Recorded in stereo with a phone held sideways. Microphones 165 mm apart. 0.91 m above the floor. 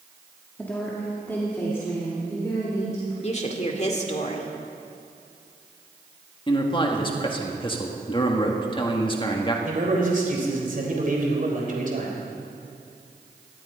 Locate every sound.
0.6 s a woman speaking: 10° left (ahead or behind), 1.9 m; by 3.1 s 15° left (ahead or behind), 3.5 m
3.2 s a woman speaking: 40° left (ahead or behind), 1.9 m
6.5 s a man speaking: 30° left (ahead or behind), 1.7 m
9.7 s a man speaking: 55° right (ahead or behind), 3.5 m